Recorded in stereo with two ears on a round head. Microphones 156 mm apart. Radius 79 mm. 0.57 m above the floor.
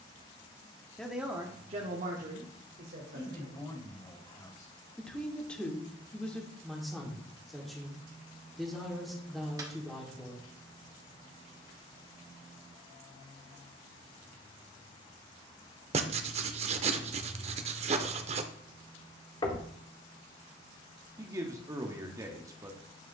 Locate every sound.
1.0 s a man speaking: 5° left (ahead or behind), 0.8 m; by 3.6 s 70° right (ahead or behind), 2.0 m
3.1 s a man speaking: 20° left (ahead or behind), 2.5 m
5.0 s a woman speaking: 5° left (ahead or behind), 1.1 m
6.6 s a man speaking: centre (ahead or behind), 1.5 m
9.6 s a snare drum: 20° right (ahead or behind), 1.1 m
15.9 s writing: 35° right (ahead or behind), 0.5 m
19.4 s knocking: 25° left (ahead or behind), 0.9 m
21.2 s a man speaking: 20° right (ahead or behind), 0.8 m